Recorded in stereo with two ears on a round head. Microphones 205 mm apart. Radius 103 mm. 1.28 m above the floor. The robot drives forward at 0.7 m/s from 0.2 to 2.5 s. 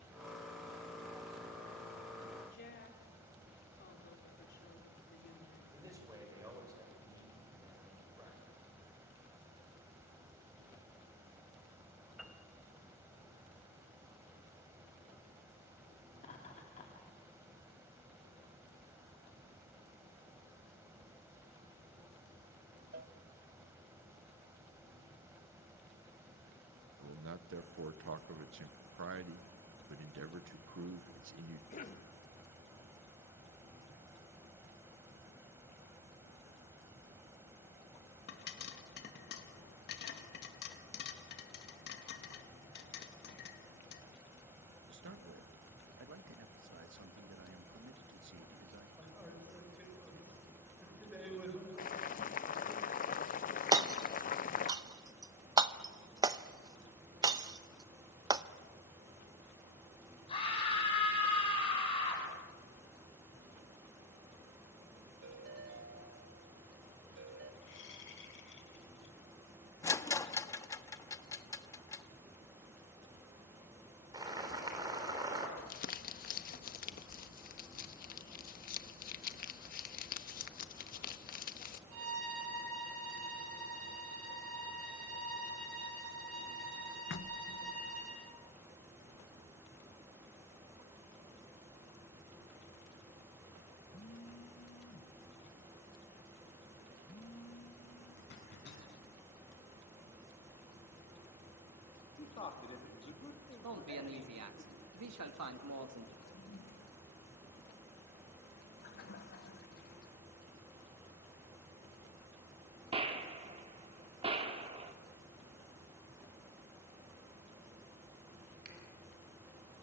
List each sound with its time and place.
2.5 s a woman speaking: 50° left (ahead or behind), 4.5 m
5.7 s a man speaking: 15° right (ahead or behind), 7 m
12.2 s a piano: centre (ahead or behind), 1.9 m
16.2 s laughter: 35° left (ahead or behind), 2.5 m
22.9 s a cowbell: 40° right (ahead or behind), 0.7 m
27.0 s a man speaking: 60° right (ahead or behind), 1.0 m
31.7 s a cough: 30° left (ahead or behind), 1.4 m
38.3 s a pop: 45° left (ahead or behind), 2 m
44.9 s a man speaking: 55° right (ahead or behind), 1.3 m
49.0 s a man speaking: 5° right (ahead or behind), 6 m
51.8 s boiling: 35° left (ahead or behind), 0.7 m
53.7 s hammering: 20° right (ahead or behind), 0.7 m
60.3 s a scream: 25° left (ahead or behind), 8.5 m
65.2 s a ringtone: 55° right (ahead or behind), 2.5 m
67.6 s a whoosh: 55° left (ahead or behind), 6.5 m
69.8 s a rattle: 15° left (ahead or behind), 0.9 m
74.1 s boiling: 20° right (ahead or behind), 4 m
75.6 s crumpling: 40° left (ahead or behind), 1.0 m
81.9 s a violin: 60° right (ahead or behind), 7 m
87.1 s knocking: 60° left (ahead or behind), 0.7 m
93.9 s a phone buzzing: 30° left (ahead or behind), 1.2 m
98.2 s a zipper: 50° left (ahead or behind), 8.5 m
102.2 s a man speaking: 20° left (ahead or behind), 3 m
103.6 s a man speaking: 75° right (ahead or behind), 2.0 m
106.2 s a toilet flushing: 45° left (ahead or behind), 1.1 m
112.9 s a gunshot: 25° right (ahead or behind), 1.8 m
118.7 s a finger snap: 45° right (ahead or behind), 5 m